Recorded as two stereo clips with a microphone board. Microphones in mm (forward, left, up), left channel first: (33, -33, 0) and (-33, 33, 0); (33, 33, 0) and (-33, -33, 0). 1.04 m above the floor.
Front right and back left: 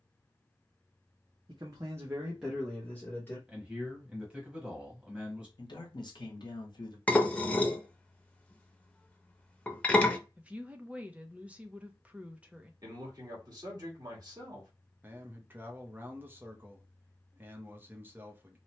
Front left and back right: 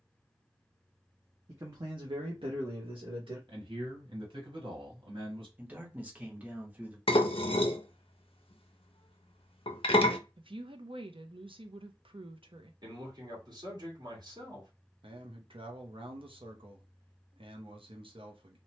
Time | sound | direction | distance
1.5 | a man speaking | 170° left | 0.7 m
3.5 | a man speaking | 150° right | 1.5 m
5.6 | a man speaking | 65° right | 0.9 m
7.1 | dishes clattering | 30° left | 0.5 m
10.4 | a woman speaking | 150° right | 0.6 m
12.8 | a man speaking | straight behind | 1.6 m
15.0 | a man speaking | 155° right | 0.6 m